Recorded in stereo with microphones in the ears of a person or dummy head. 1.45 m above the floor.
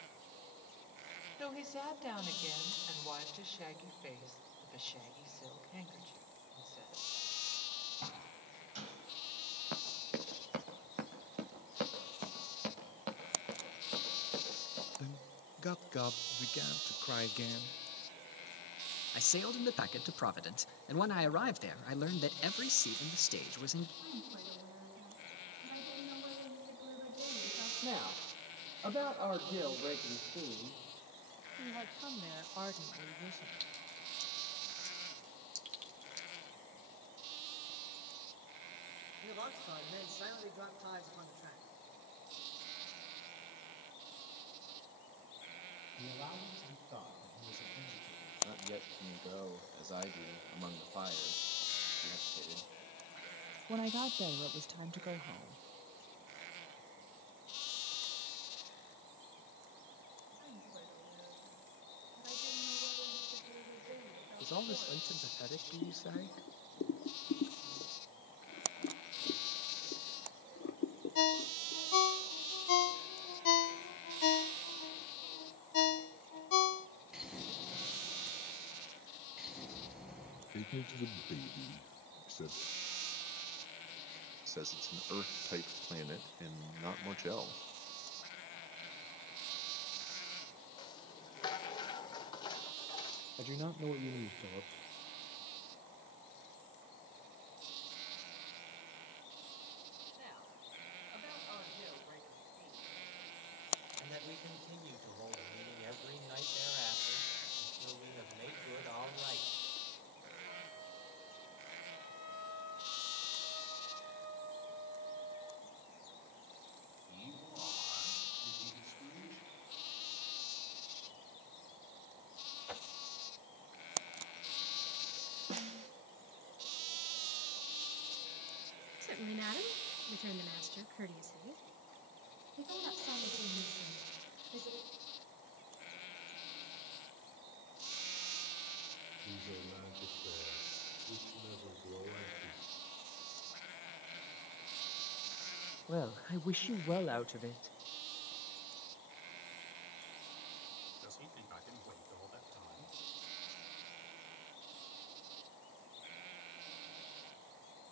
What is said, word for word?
So he sat down again and wiped his shaggy face with a shaggy silk handkerchief and said, Then Gop-Gop began to cry again. I sailed in the packet to Providence, and when I arrived there, I learned that every seat in the stage was in... I'm quite aware of that, but I don't know whether we could live a day without... Now, about our jail-breaking scene. He had come there ardently wishing. Near lunchtime, men silently dropped ties upon the track. He allowed it to be thought that he was an educator. Not yet can you go, as I do, among the fires, he hesitated. When I got better, it was time to go home. I'm quite aware of that, but I didn't know whether we could live a day without... Is all this unsympathetic, do you say? Take me to the baby, he said. Says it's an Earth-type planet and not much else. I do not know what you need, Philip. Now, about our jailbreaking scene. And that we continue to hold a meeting every night thereafter until we have made good our rights. You are, repeated Scrooge. Certainly, madam, returned the master courteously. If I have simultaneously, is it... These are magic bags, which never grow empty. Well, I wish you well out of it. Does he think I can wait all that time?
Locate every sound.
1.4 s a woman speaking: centre (ahead or behind), 4 m
8.0 s a door slam: 35° right (ahead or behind), 6.5 m
9.7 s running footsteps: 60° right (ahead or behind), 3 m; by 14.9 s 35° right (ahead or behind), 7.5 m
15.0 s a man speaking: 60° left (ahead or behind), 0.8 m
19.1 s a man speaking: 85° left, 1.2 m
24.0 s a woman speaking: 85° right, 9 m
27.8 s a woman speaking: 25° right (ahead or behind), 3 m
31.6 s a woman speaking: 15° right (ahead or behind), 1.7 m
33.6 s a clink: 45° right (ahead or behind), 1.9 m
39.2 s a man speaking: 65° right (ahead or behind), 5 m
46.0 s a man speaking: 30° right (ahead or behind), 8.5 m
48.4 s a man speaking: 25° right (ahead or behind), 2 m
53.7 s a woman speaking: 30° right (ahead or behind), 0.6 m
60.4 s a woman speaking: 65° right (ahead or behind), 6.5 m
64.4 s a man speaking: 70° left (ahead or behind), 1.3 m
65.8 s boiling: 55° left (ahead or behind), 0.5 m
71.2 s a ringtone: 65° left (ahead or behind), 0.7 m
77.1 s an explosion: centre (ahead or behind), 9.5 m
80.5 s a man speaking: 35° left (ahead or behind), 1.5 m
84.5 s a man speaking: 15° right (ahead or behind), 1.0 m
90.8 s a rattle: 30° left (ahead or behind), 1.0 m
93.4 s a man speaking: 30° right (ahead or behind), 1.4 m
100.2 s a woman speaking: 50° right (ahead or behind), 7 m
104.0 s a man speaking: 70° right (ahead or behind), 5 m
110.4 s a flute: 80° right, 7 m
117.1 s a man speaking: 15° right (ahead or behind), 9.5 m
122.7 s a whoosh: 10° right (ahead or behind), 1.3 m
125.5 s a snare drum: 35° right (ahead or behind), 1.4 m
129.0 s a woman speaking: 60° right (ahead or behind), 1.6 m
132.6 s a woman speaking: 75° right (ahead or behind), 7.5 m
139.2 s a man speaking: 55° right (ahead or behind), 5 m
145.9 s a woman speaking: 10° left (ahead or behind), 0.9 m
151.0 s a man speaking: 70° right (ahead or behind), 4.5 m